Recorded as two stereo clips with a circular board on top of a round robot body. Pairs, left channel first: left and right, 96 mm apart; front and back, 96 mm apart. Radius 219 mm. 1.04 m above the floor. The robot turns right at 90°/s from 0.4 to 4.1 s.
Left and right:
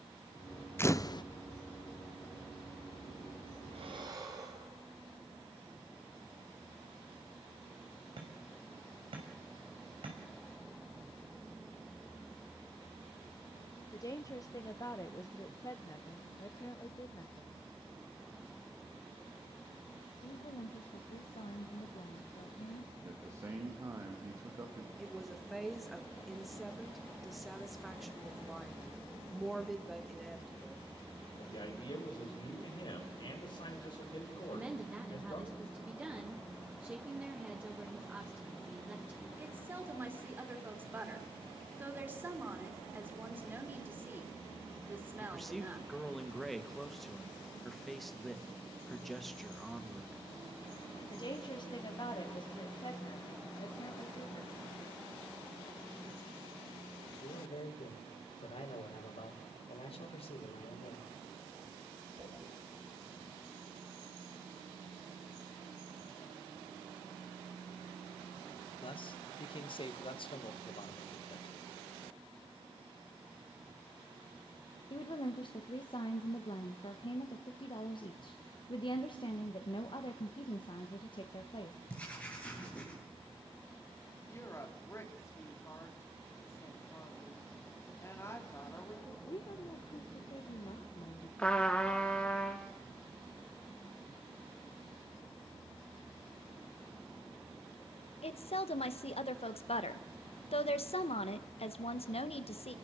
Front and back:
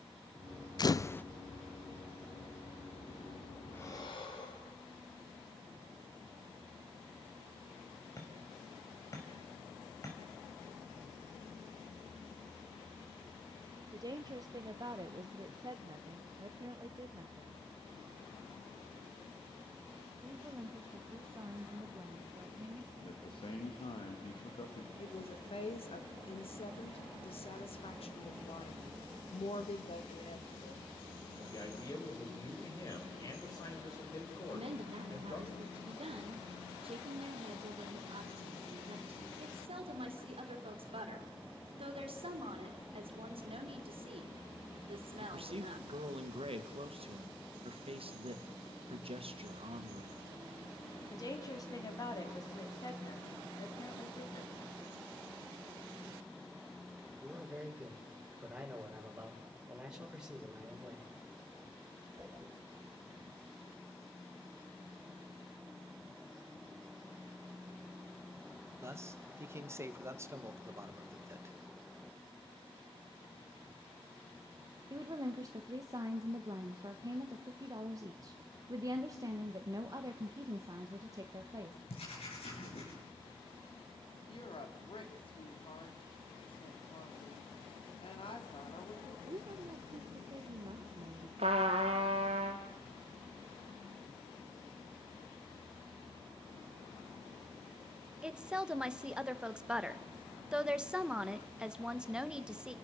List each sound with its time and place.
0.8 s a camera shutter: 30° left, 0.6 m; by 1.2 s 70° left, 0.6 m
3.7 s breathing: 75° right, 3 m; by 4.8 s 40° right, 3 m
8.2 s hammering: 60° right, 4.5 m
13.9 s a woman speaking: 140° left, 0.9 m
20.2 s a woman speaking: 115° left, 1.1 m
23.0 s a man speaking: 30° right, 2.5 m
25.0 s a woman speaking: straight ahead, 2 m
31.4 s a man speaking: 50° left, 7 m
34.4 s a woman speaking: 165° right, 2 m
39.4 s a woman speaking: 160° right, 3 m
45.2 s a man speaking: straight behind, 2.5 m
51.1 s a woman speaking: 50° left, 3.5 m
57.2 s a man speaking: 100° left, 5 m
62.2 s a whoosh: 125° right, 6.5 m
68.8 s a man speaking: 120° left, 1.7 m
74.9 s a woman speaking: 125° left, 1.3 m
81.9 s writing: 15° left, 9 m
84.3 s a woman speaking: 30° left, 4 m
89.2 s a woman speaking: 135° left, 1.0 m
91.4 s a trumpet: 170° left, 0.6 m
98.2 s a woman speaking: 100° left, 1.2 m